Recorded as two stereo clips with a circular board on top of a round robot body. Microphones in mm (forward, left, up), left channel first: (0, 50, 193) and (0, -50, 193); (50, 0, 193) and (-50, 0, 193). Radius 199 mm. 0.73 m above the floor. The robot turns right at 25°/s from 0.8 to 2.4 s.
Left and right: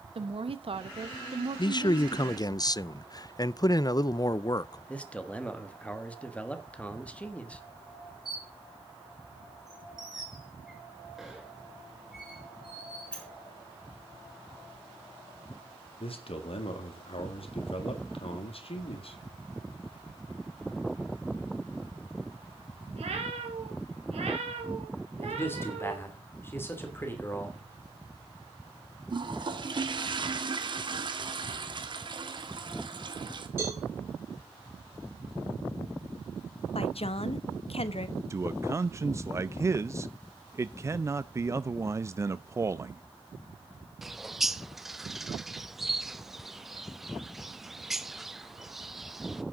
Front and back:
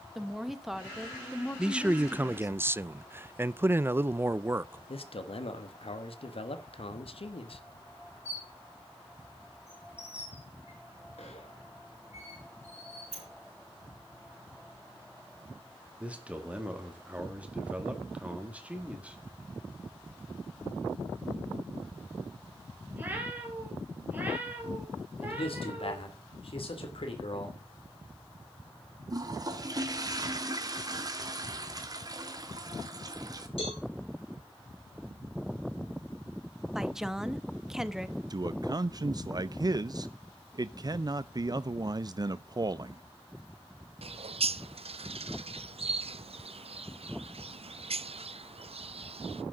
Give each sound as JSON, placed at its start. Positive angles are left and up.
{"t": 0.1, "sound": "a woman speaking", "azimuth_deg": -95, "distance_m": 1.3}
{"t": 1.6, "sound": "a man speaking", "azimuth_deg": 100, "distance_m": 0.5}
{"t": 4.9, "sound": "a man speaking", "azimuth_deg": 15, "distance_m": 1.6}
{"t": 8.2, "sound": "a squeak", "azimuth_deg": -5, "distance_m": 0.7}
{"t": 13.1, "sound": "a sliding door", "azimuth_deg": 170, "distance_m": 5.0}
{"t": 16.0, "sound": "a man speaking", "azimuth_deg": 105, "distance_m": 2.0}
{"t": 22.9, "sound": "a cat meowing", "azimuth_deg": -105, "distance_m": 2.5}
{"t": 25.2, "sound": "a man speaking", "azimuth_deg": 25, "distance_m": 3.0}
{"t": 29.1, "sound": "a toilet flushing", "azimuth_deg": -130, "distance_m": 1.7}
{"t": 33.6, "sound": "a cowbell", "azimuth_deg": -25, "distance_m": 7.0}
{"t": 36.8, "sound": "a woman speaking", "azimuth_deg": 95, "distance_m": 1.1}
{"t": 38.3, "sound": "a man speaking", "azimuth_deg": -145, "distance_m": 0.6}
{"t": 44.0, "sound": "a bird", "azimuth_deg": -175, "distance_m": 0.9}